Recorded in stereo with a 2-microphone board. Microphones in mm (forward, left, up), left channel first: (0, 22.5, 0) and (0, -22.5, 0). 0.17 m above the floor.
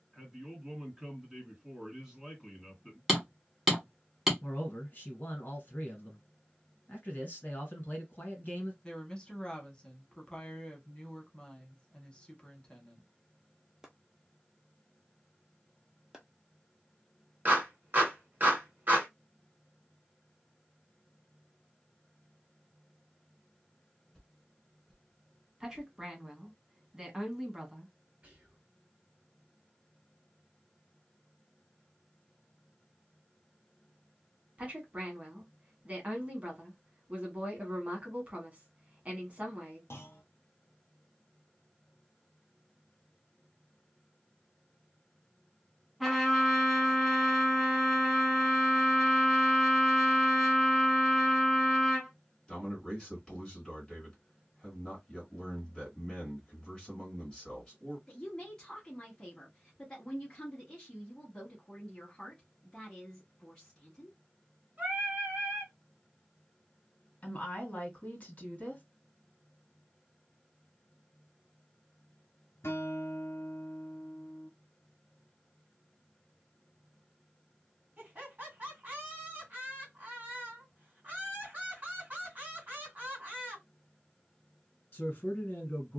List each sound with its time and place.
0.1 s a man speaking: 10° right (ahead or behind), 2 m
3.1 s hammering: 10° right (ahead or behind), 1.3 m
4.4 s a man speaking: 40° left (ahead or behind), 1.6 m
8.8 s a woman speaking: 20° left (ahead or behind), 1.0 m
13.8 s chopping: 10° right (ahead or behind), 0.7 m
17.4 s a clap: 40° right (ahead or behind), 1.7 m
24.1 s a whoosh: 5° left (ahead or behind), 1.3 m
25.6 s a woman speaking: 15° right (ahead or behind), 1.1 m
28.2 s whispering: 30° right (ahead or behind), 1.8 m
34.6 s a woman speaking: 30° right (ahead or behind), 1.3 m
39.9 s a clunk: 80° left, 0.8 m
46.0 s a trumpet: 5° right (ahead or behind), 1.0 m
52.5 s a man speaking: 15° left (ahead or behind), 1.8 m
58.1 s a woman speaking: 15° left (ahead or behind), 1.1 m
64.8 s singing: 40° right (ahead or behind), 1.6 m
67.2 s a woman speaking: 35° left (ahead or behind), 2.0 m
72.6 s a guitar: 70° left (ahead or behind), 1.1 m
78.0 s laughter: 40° right (ahead or behind), 2 m
84.9 s a man speaking: 35° left (ahead or behind), 1.7 m